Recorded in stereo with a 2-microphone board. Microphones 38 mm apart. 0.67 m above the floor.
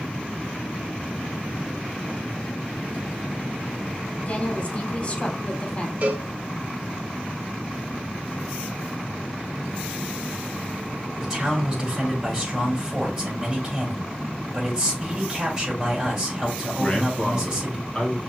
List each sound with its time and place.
4.2 s a woman speaking: 30° left (ahead or behind), 1.9 m
6.0 s a cowbell: 45° right (ahead or behind), 1.2 m
11.2 s a man speaking: 15° right (ahead or behind), 4 m
16.8 s a man speaking: 25° left (ahead or behind), 2.5 m